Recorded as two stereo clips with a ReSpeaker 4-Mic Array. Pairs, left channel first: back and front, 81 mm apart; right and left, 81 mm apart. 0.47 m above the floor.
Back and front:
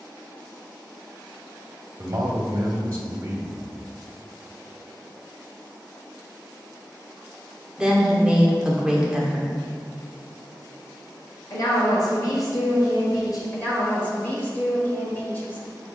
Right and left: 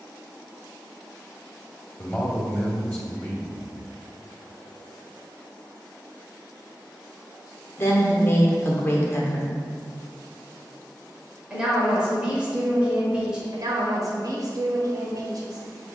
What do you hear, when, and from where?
2.0 s a man speaking: 30° right, 1.5 m
7.8 s a woman speaking: 70° right, 1.5 m
11.5 s a woman speaking: 165° left, 2 m
13.5 s a woman speaking: 120° left, 1.5 m